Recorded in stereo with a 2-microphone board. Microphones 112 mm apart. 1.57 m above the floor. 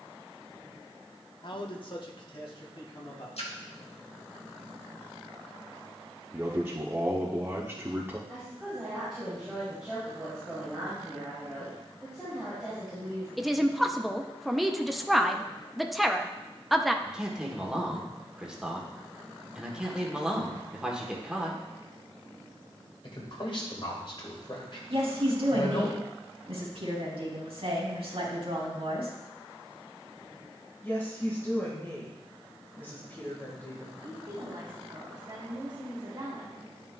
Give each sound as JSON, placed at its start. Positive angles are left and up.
{"t": 1.4, "sound": "a man speaking", "side_deg": 45, "distance_m": 0.7}
{"t": 3.4, "sound": "a splash", "side_deg": 75, "distance_m": 1.3}
{"t": 6.3, "sound": "a man speaking", "side_deg": -20, "distance_m": 0.8}
{"t": 8.3, "sound": "a woman speaking", "side_deg": -5, "distance_m": 3.5}
{"t": 13.4, "sound": "a woman speaking", "side_deg": 0, "distance_m": 0.6}
{"t": 17.1, "sound": "a man speaking", "side_deg": -5, "distance_m": 1.3}
{"t": 23.0, "sound": "a man speaking", "side_deg": 55, "distance_m": 2.0}
{"t": 24.9, "sound": "a woman speaking", "side_deg": -65, "distance_m": 3.0}
{"t": 30.8, "sound": "a woman speaking", "side_deg": 20, "distance_m": 1.8}
{"t": 34.0, "sound": "a woman speaking", "side_deg": -35, "distance_m": 3.0}